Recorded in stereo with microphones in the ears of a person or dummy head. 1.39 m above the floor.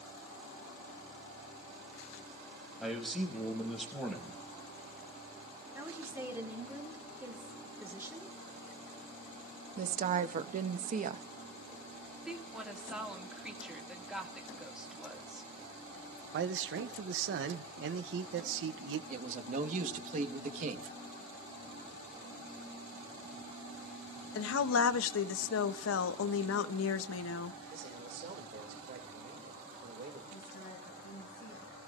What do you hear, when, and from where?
2.8 s a man speaking: centre (ahead or behind), 6 m
5.8 s a woman speaking: 10° right (ahead or behind), 2 m
9.8 s a woman speaking: 40° right (ahead or behind), 0.8 m
12.2 s a woman speaking: centre (ahead or behind), 2 m
16.3 s a man speaking: 65° right (ahead or behind), 0.7 m
19.1 s a man speaking: 45° right (ahead or behind), 1.3 m
24.4 s a woman speaking: 85° left, 0.8 m
27.7 s a man speaking: 50° right (ahead or behind), 2.5 m
30.3 s a woman speaking: 55° left (ahead or behind), 4.5 m